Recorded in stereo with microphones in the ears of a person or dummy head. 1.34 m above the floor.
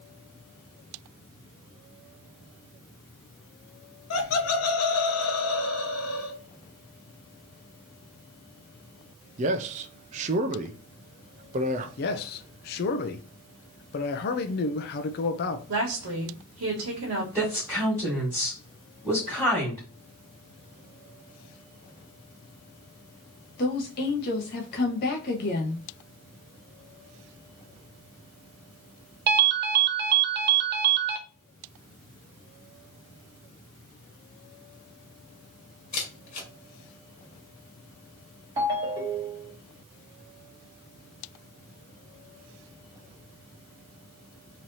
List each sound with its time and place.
4.1 s laughter: 70° left (ahead or behind), 1.1 m
9.4 s a man speaking: 40° right (ahead or behind), 0.5 m
12.0 s a man speaking: 45° left (ahead or behind), 0.6 m
15.7 s a woman speaking: 75° right (ahead or behind), 1.3 m
17.4 s a woman speaking: 10° right (ahead or behind), 1.5 m
23.6 s a woman speaking: 50° left (ahead or behind), 1.4 m
29.3 s a ringtone: 55° right (ahead or behind), 0.6 m
35.9 s a camera shutter: 40° left (ahead or behind), 1.5 m
38.6 s a ringtone: 25° right (ahead or behind), 0.8 m